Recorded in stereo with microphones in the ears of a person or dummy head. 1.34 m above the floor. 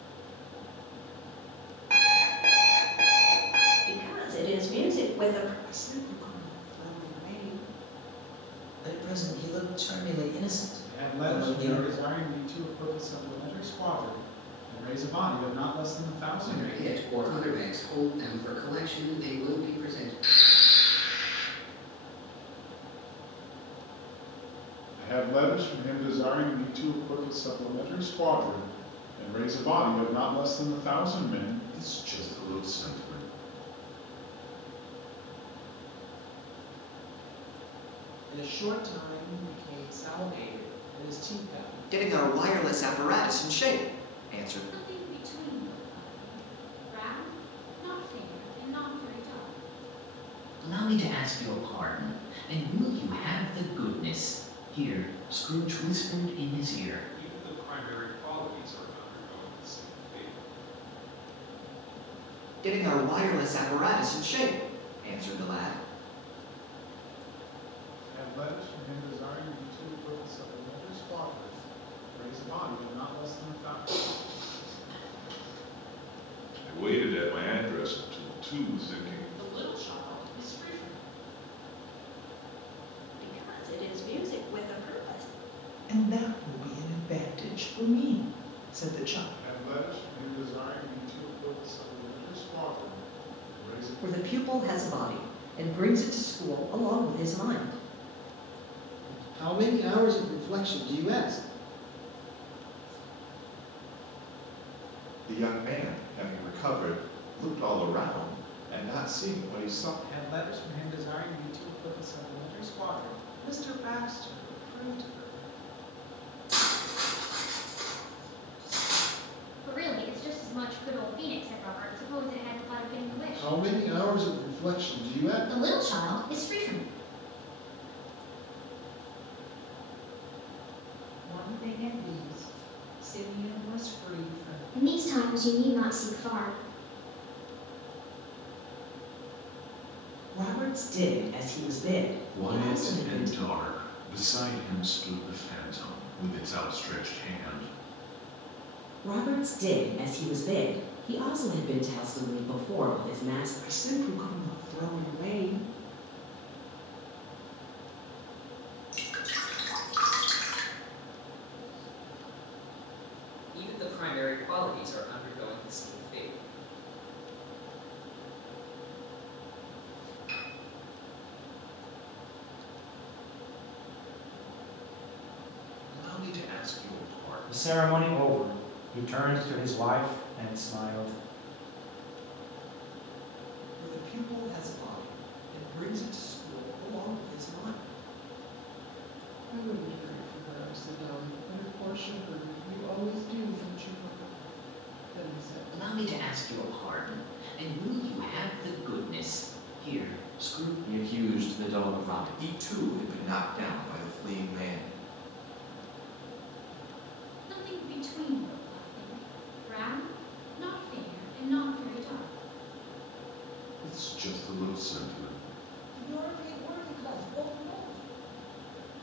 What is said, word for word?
because it is music with a purpose. At present, he looked charmingly innocent. They had letters from her desiring me to equip a supplementary squadron and raise a body of not less than a thousand. Under hit or other bags, hold them for collection. They will be presented. I have letters from him desiring me to equip a supplementary squadron and raise a body of not less than a thousand men. It's just a little sentiment. In a short time, he became salivated, and his teeth got getting our wireless apparatus in shape. Answer. Nothing between you. Brown, not fair, and not very dark. Allow me to ask your pardon, and will you have the goodness? Here, Scrooge whispered in his ear. Even the primary qualities are undergoing the same fate. Getting our wireless apparatus in shape, answered the lad. I have letters from him desiring me to equip a supplementary squadron, raise a body of not less than a thousand. I waited at my address until two, thinking, the little child is free from it. Because it is music with a purpose. And that will be an advantage for me, said the child. I have letters from him desiring me to equip a supplementary squadron, raise a... For the pupil has a body, and brings it to school along with his mind. How many hours of reflection do you ask? The young man, having recovered, looked all around, and not seeing what he saw. I had letters from him desiring me to equip a supplementary squadron. Mister Baxter approved her. But really, it's just as much good old Phoenix, said Robert. Suppose it had the thought of getting the wish. How many hours of reflection do you ask? The little child is free from it. One thing at least, Simeon was free from. In these times you need not seek far. Roberts did as he was bid. Quiet and dark, beside him stood the phantom with its outstretched hand. Roberts did as he was bid. He also had been to Helstonleigh before with his master. I simply could not throw it away. Even the primary qualities are undergoing the same fate. Allow me to ask you a pardon. The ceremony over, he turned to his wife and smiled. For the pupil has a body and brings it to school along with his mind. I wouldn't pray for her, said Dolly, but of course you heard me. You always do, don't you, Papa? Then he said, allow me to ask you a pardon, and will you have the goodness? Here, Scrooge accused the dog of robbing. He too had been knocked down by the fleeing man. Nothing between both, I think. Brown, not fair, and not very dark. It's just a little sentiment. The European working class won't move.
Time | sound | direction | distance
1.9 | an alarm clock | 30° right (ahead or behind) | 0.8 m
3.9 | a woman speaking | 20° right (ahead or behind) | 1.7 m
5.6 | a woman speaking | 80° right | 0.9 m
8.8 | a man speaking | 20° left (ahead or behind) | 1.0 m
10.9 | a man speaking | 65° right (ahead or behind) | 1.8 m
16.4 | a man speaking | 55° right (ahead or behind) | 1.6 m
20.2 | a bird | 85° left | 1.1 m
25.0 | a man speaking | 40° left (ahead or behind) | 0.6 m
31.7 | a man speaking | 50° right (ahead or behind) | 1.6 m
38.3 | a woman speaking | 70° right (ahead or behind) | 1.2 m
41.9 | a man speaking | 50° left (ahead or behind) | 0.7 m
44.7 | a woman speaking | 15° right (ahead or behind) | 1.1 m
50.6 | a man speaking | 5° right (ahead or behind) | 1.5 m
57.1 | a man speaking | 25° right (ahead or behind) | 1.8 m
62.6 | a man speaking | 30° right (ahead or behind) | 0.6 m
68.0 | a man speaking | 70° right (ahead or behind) | 1.3 m
73.9 | typing on a keyboard | 50° right (ahead or behind) | 1.5 m
76.7 | a man speaking | centre (ahead or behind) | 0.8 m
79.4 | a woman speaking | 60° right (ahead or behind) | 1.3 m
83.2 | a woman speaking | 70° left (ahead or behind) | 0.8 m
85.9 | a woman speaking | 45° left (ahead or behind) | 0.9 m
89.3 | a man speaking | 50° right (ahead or behind) | 1.4 m
94.0 | a man speaking | 15° right (ahead or behind) | 0.7 m
99.1 | a man speaking | 35° right (ahead or behind) | 1.1 m
105.3 | a man speaking | 60° right (ahead or behind) | 0.9 m
110.0 | a man speaking | 50° left (ahead or behind) | 1.0 m
113.4 | a woman speaking | 75° right (ahead or behind) | 0.9 m
116.5 | cutlery clinking | 25° right (ahead or behind) | 1.4 m
119.7 | a woman speaking | 5° right (ahead or behind) | 1.5 m
123.1 | a man speaking | 20° left (ahead or behind) | 0.7 m
125.5 | a woman speaking | 30° right (ahead or behind) | 1.3 m
131.2 | a woman speaking | 45° right (ahead or behind) | 1.6 m
134.7 | a woman speaking | 5° right (ahead or behind) | 1.5 m
140.3 | a woman speaking | 45° right (ahead or behind) | 1.4 m
142.3 | a man speaking | 5° right (ahead or behind) | 1.6 m
149.0 | a woman speaking | 15° right (ahead or behind) | 0.7 m
153.6 | a woman speaking | 70° right (ahead or behind) | 1.2 m
158.9 | dripping | 5° left (ahead or behind) | 0.7 m
163.5 | a man speaking | 55° left (ahead or behind) | 0.9 m
170.3 | a piano | 45° right (ahead or behind) | 1.3 m
175.9 | a man speaking | 80° right | 0.9 m
177.5 | a man speaking | 5° right (ahead or behind) | 0.9 m
183.8 | a man speaking | 40° right (ahead or behind) | 1.0 m
189.5 | a woman speaking | 65° right (ahead or behind) | 0.5 m
195.7 | a man speaking | 40° right (ahead or behind) | 1.3 m
200.8 | a man speaking | 60° right (ahead or behind) | 0.8 m
202.4 | a man speaking | 60° right (ahead or behind) | 0.8 m
207.5 | a woman speaking | 5° right (ahead or behind) | 1.2 m
213.8 | a man speaking | 5° left (ahead or behind) | 0.5 m
215.9 | a man speaking | 25° right (ahead or behind) | 1.1 m